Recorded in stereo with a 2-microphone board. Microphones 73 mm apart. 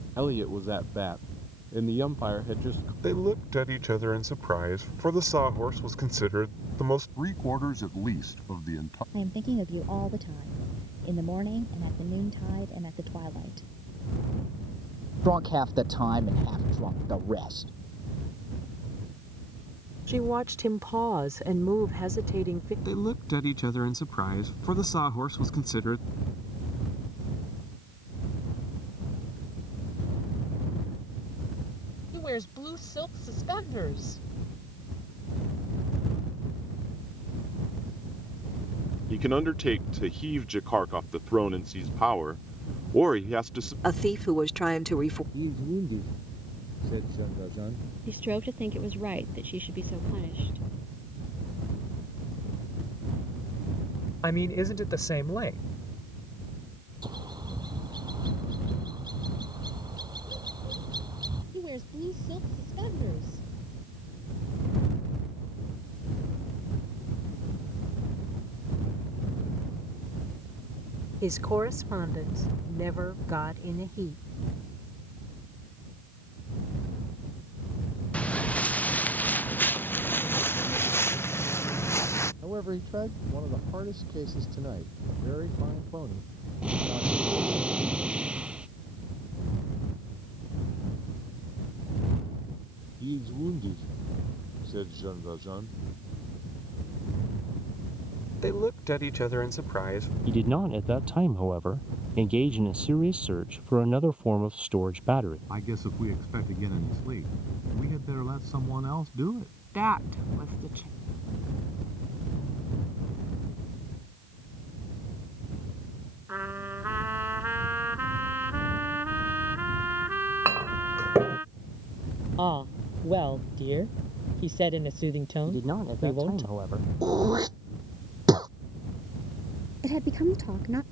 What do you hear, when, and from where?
0.2 s a man speaking: 35° right (ahead or behind)
3.0 s a man speaking: 50° right (ahead or behind)
7.2 s a man speaking: 55° left (ahead or behind)
9.1 s a woman speaking: 80° right
15.2 s a man speaking: 75° right (ahead or behind)
20.1 s a woman speaking: 40° right (ahead or behind)
22.9 s a man speaking: 65° left (ahead or behind)
32.1 s a woman speaking: 65° left (ahead or behind)
39.1 s a man speaking: 10° right (ahead or behind)
43.8 s a woman speaking: 5° left (ahead or behind)
45.3 s a man speaking: 80° right
48.1 s a woman speaking: 25° right (ahead or behind)
54.2 s a man speaking: 55° left (ahead or behind)
57.0 s a bird: 70° right (ahead or behind)
61.5 s a woman speaking: 75° right (ahead or behind)
71.2 s a woman speaking: 45° right (ahead or behind)
78.1 s footsteps: 15° left (ahead or behind); by 82.3 s 40° left (ahead or behind)
82.4 s a man speaking: 70° right (ahead or behind)
86.6 s an explosion: 15° right (ahead or behind)
93.0 s a man speaking: 70° right (ahead or behind)
98.4 s a man speaking: 45° left (ahead or behind)
100.3 s a man speaking: 15° right (ahead or behind)
105.5 s a man speaking: 60° right (ahead or behind)
109.8 s a woman speaking: 25° right (ahead or behind)
116.3 s a trumpet: 30° right (ahead or behind)
120.5 s a clink: 40° right (ahead or behind)
122.4 s a woman speaking: 85° right
125.5 s a man speaking: 55° right (ahead or behind)
127.0 s throat clearing: 65° right (ahead or behind)
129.8 s a woman speaking: 50° right (ahead or behind)